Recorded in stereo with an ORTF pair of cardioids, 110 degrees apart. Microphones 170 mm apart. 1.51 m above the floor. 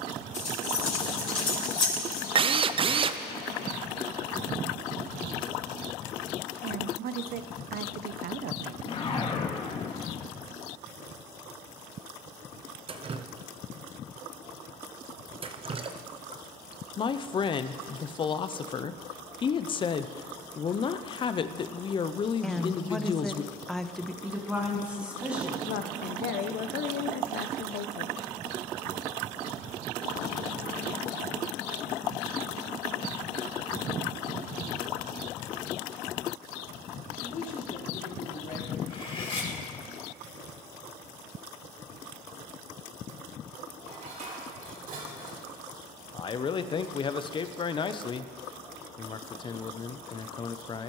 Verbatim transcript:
And what is it I should be proud of? My friend, the philosopher, he had said, we'll not have it that we are really and the individuals. What is it I have to be the blind suspicion? Well, and Barry, we're really in this after later. I really think we have escaped very nically, remarked the Tin Woodman in a tone of pride.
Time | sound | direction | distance
0.3 | keys jangling | 45° left | 5 m
2.4 | a drill | 30° right | 0.6 m
6.6 | a woman speaking | 65° right | 0.7 m
8.8 | a whoosh | 35° left | 1.6 m
12.9 | dripping | 35° right | 0.7 m
17.0 | a man speaking | 30° left | 0.6 m
22.4 | a woman speaking | straight ahead | 0.8 m
24.2 | a woman speaking | 10° right | 2.5 m
25.7 | a woman speaking | 70° left | 0.6 m
37.2 | a woman speaking | 55° left | 4.5 m
38.9 | cutlery clinking | 35° left | 2.5 m
43.9 | dishes clattering | 55° right | 2.5 m
46.1 | a man speaking | 30° left | 0.7 m